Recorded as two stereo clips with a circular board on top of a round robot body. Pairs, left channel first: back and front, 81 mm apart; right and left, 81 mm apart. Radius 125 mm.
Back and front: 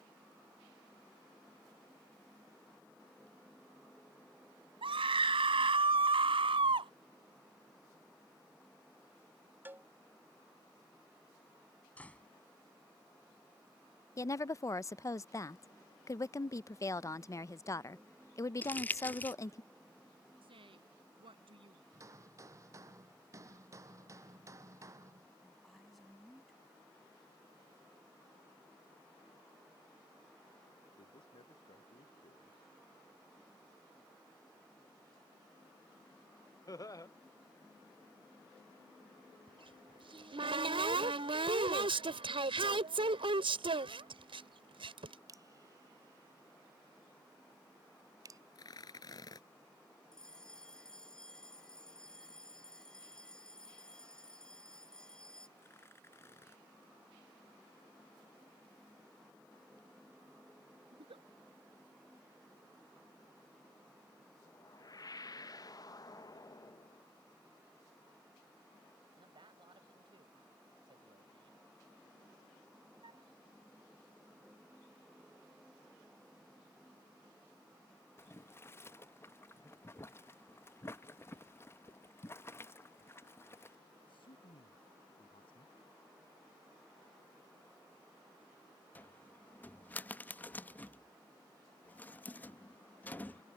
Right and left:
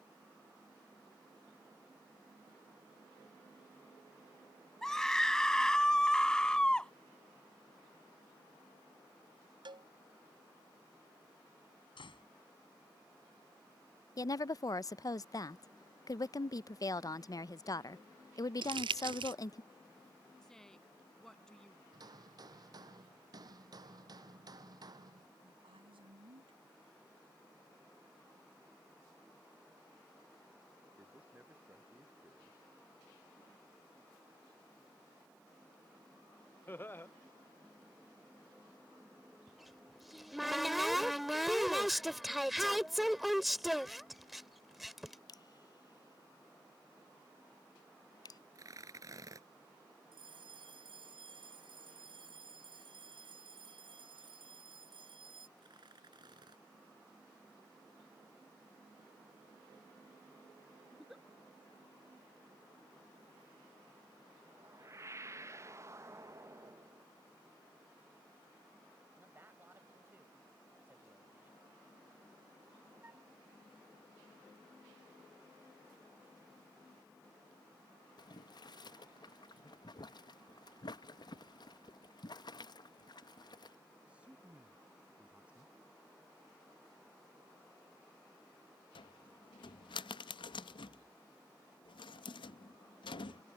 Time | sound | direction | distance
4.8 | a scream | 5° right | ?
9.7 | a cowbell | 65° left | ?
12.0 | a door slam | 105° right | ?
14.2 | a woman speaking | 130° right | ?
18.6 | crumpling | 110° left | ?
20.4 | a woman speaking | 5° right | ?
21.9 | hammering | 55° left | ?
25.4 | a woman speaking | 90° left | ?
31.0 | a man speaking | 160° left | ?
36.7 | laughter | 150° right | ?
39.5 | a cupboard door | straight ahead | ?
45.3 | dripping | 50° right | ?
48.5 | tearing paper | 140° left | ?
50.1 | a bell | 100° left | ?
55.6 | tearing paper | 120° left | ?
60.9 | a giggle | straight ahead | ?
64.4 | a whoosh | 140° left | ?
69.2 | a man speaking | 25° left | ?
73.0 | a flute | 25° left | ?
78.2 | boiling | 120° right | ?
84.1 | a man speaking | 165° left | ?
89.0 | a cupboard door | 110° right | ?